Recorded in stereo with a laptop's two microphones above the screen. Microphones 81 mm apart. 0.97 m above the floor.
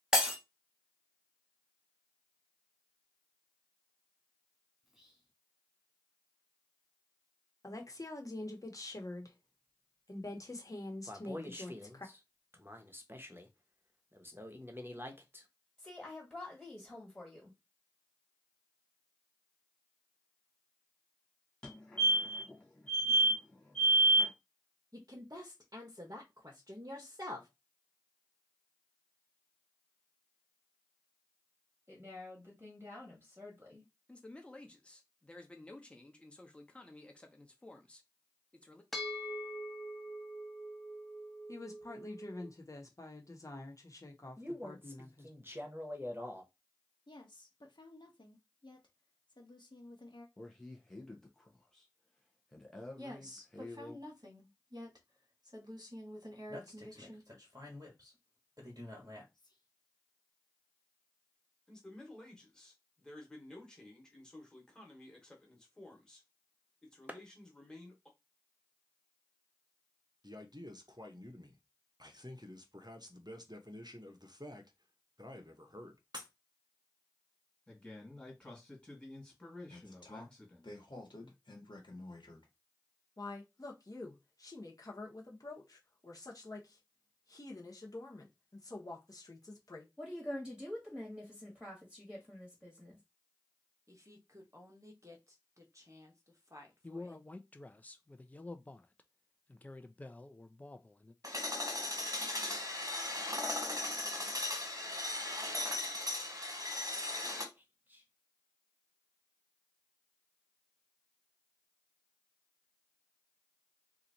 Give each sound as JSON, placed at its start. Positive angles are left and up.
{"t": 0.1, "sound": "breaking glass", "side_deg": -10, "distance_m": 1.0}
{"t": 4.8, "sound": "whispering", "side_deg": -5, "distance_m": 1.4}
{"t": 7.6, "sound": "a woman speaking", "side_deg": 45, "distance_m": 1.1}
{"t": 11.1, "sound": "a man speaking", "side_deg": -30, "distance_m": 0.6}
{"t": 15.8, "sound": "a woman speaking", "side_deg": 5, "distance_m": 1.9}
{"t": 21.6, "sound": "a fire alarm", "side_deg": 10, "distance_m": 2.0}
{"t": 24.9, "sound": "a woman speaking", "side_deg": -50, "distance_m": 1.0}
{"t": 31.9, "sound": "a woman speaking", "side_deg": -30, "distance_m": 1.4}
{"t": 34.1, "sound": "a man speaking", "side_deg": 15, "distance_m": 0.7}
{"t": 38.9, "sound": "a bell", "side_deg": 5, "distance_m": 1.3}
{"t": 41.5, "sound": "a woman speaking", "side_deg": 45, "distance_m": 1.1}
{"t": 44.4, "sound": "a man speaking", "side_deg": -30, "distance_m": 0.9}
{"t": 47.1, "sound": "a woman speaking", "side_deg": 75, "distance_m": 0.9}
{"t": 50.4, "sound": "a man speaking", "side_deg": 5, "distance_m": 0.8}
{"t": 53.0, "sound": "a woman speaking", "side_deg": -55, "distance_m": 1.6}
{"t": 56.5, "sound": "a man speaking", "side_deg": -50, "distance_m": 1.4}
{"t": 59.3, "sound": "whispering", "side_deg": 65, "distance_m": 1.2}
{"t": 61.7, "sound": "a man speaking", "side_deg": 5, "distance_m": 1.2}
{"t": 67.1, "sound": "a clap", "side_deg": -20, "distance_m": 0.5}
{"t": 70.2, "sound": "a man speaking", "side_deg": -60, "distance_m": 0.8}
{"t": 76.1, "sound": "breaking glass", "side_deg": -60, "distance_m": 1.1}
{"t": 77.7, "sound": "a man speaking", "side_deg": 10, "distance_m": 2.0}
{"t": 79.7, "sound": "a man speaking", "side_deg": 75, "distance_m": 1.2}
{"t": 83.2, "sound": "a woman speaking", "side_deg": 50, "distance_m": 1.0}
{"t": 90.0, "sound": "a woman speaking", "side_deg": -10, "distance_m": 1.6}
{"t": 93.9, "sound": "a woman speaking", "side_deg": -40, "distance_m": 1.2}
{"t": 96.8, "sound": "a man speaking", "side_deg": 20, "distance_m": 0.5}
{"t": 101.2, "sound": "hammering", "side_deg": -45, "distance_m": 1.0}
{"t": 107.5, "sound": "whispering", "side_deg": -25, "distance_m": 1.1}